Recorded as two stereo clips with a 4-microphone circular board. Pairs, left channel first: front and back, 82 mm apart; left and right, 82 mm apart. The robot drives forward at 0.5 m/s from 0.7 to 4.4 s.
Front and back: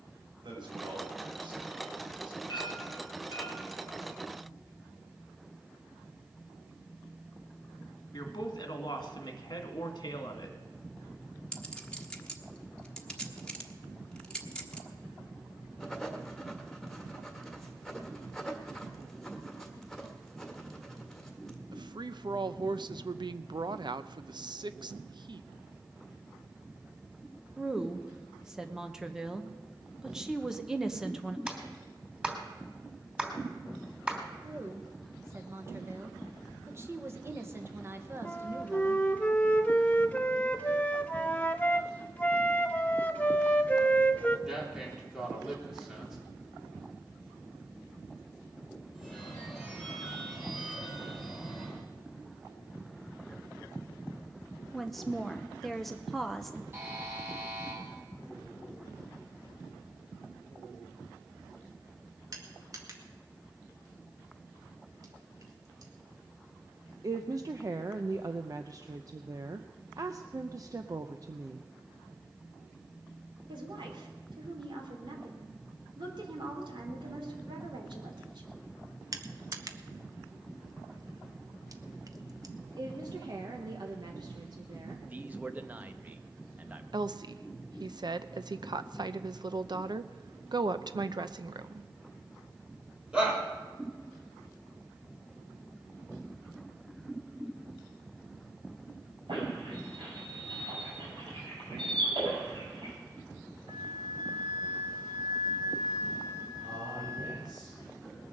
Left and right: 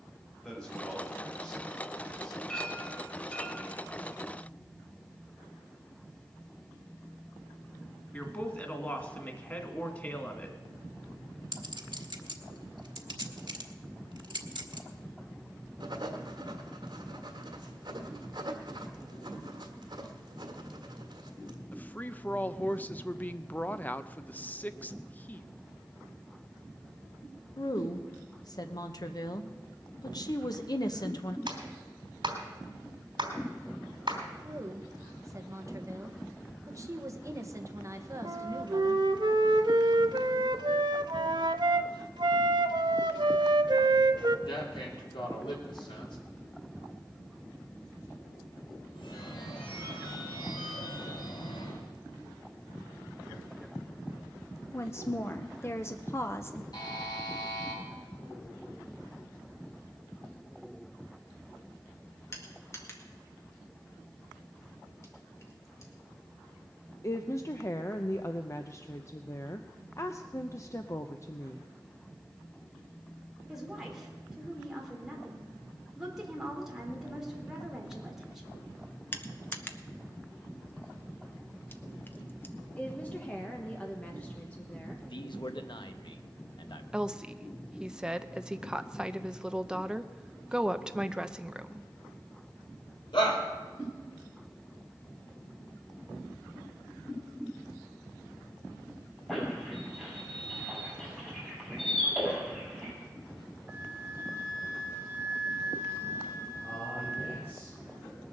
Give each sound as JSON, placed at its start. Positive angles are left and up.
{"t": 0.4, "sound": "a man speaking", "azimuth_deg": 165, "distance_m": 4.5}
{"t": 2.5, "sound": "a clink", "azimuth_deg": 15, "distance_m": 3.0}
{"t": 8.1, "sound": "a woman speaking", "azimuth_deg": 25, "distance_m": 2.0}
{"t": 11.5, "sound": "a clink", "azimuth_deg": -75, "distance_m": 1.1}
{"t": 15.8, "sound": "writing", "azimuth_deg": -85, "distance_m": 1.5}
{"t": 21.7, "sound": "a woman speaking", "azimuth_deg": 160, "distance_m": 0.6}
{"t": 27.6, "sound": "a woman speaking", "azimuth_deg": 100, "distance_m": 1.0}
{"t": 31.5, "sound": "a clap", "azimuth_deg": -105, "distance_m": 3.0}
{"t": 34.4, "sound": "a woman speaking", "azimuth_deg": -130, "distance_m": 1.2}
{"t": 38.2, "sound": "a flute", "azimuth_deg": -70, "distance_m": 0.6}
{"t": 44.5, "sound": "a man speaking", "azimuth_deg": 95, "distance_m": 3.5}
{"t": 48.9, "sound": "a phone ringing", "azimuth_deg": 90, "distance_m": 3.5}
{"t": 54.7, "sound": "a woman speaking", "azimuth_deg": 85, "distance_m": 0.5}
{"t": 56.7, "sound": "a buzzer", "azimuth_deg": 120, "distance_m": 5.0}
{"t": 62.3, "sound": "crushing", "azimuth_deg": 140, "distance_m": 2.0}
{"t": 67.0, "sound": "a woman speaking", "azimuth_deg": 140, "distance_m": 0.6}
{"t": 73.5, "sound": "a woman speaking", "azimuth_deg": -175, "distance_m": 3.5}
{"t": 79.1, "sound": "crushing", "azimuth_deg": 150, "distance_m": 0.8}
{"t": 82.8, "sound": "a woman speaking", "azimuth_deg": 160, "distance_m": 1.2}
{"t": 85.1, "sound": "a man speaking", "azimuth_deg": 110, "distance_m": 0.9}
{"t": 86.9, "sound": "a woman speaking", "azimuth_deg": -170, "distance_m": 0.6}
{"t": 93.1, "sound": "a shout", "azimuth_deg": 105, "distance_m": 4.5}
{"t": 99.3, "sound": "a squeak", "azimuth_deg": 175, "distance_m": 6.5}
{"t": 103.7, "sound": "a flute", "azimuth_deg": -155, "distance_m": 3.5}
{"t": 106.6, "sound": "a man speaking", "azimuth_deg": 150, "distance_m": 5.5}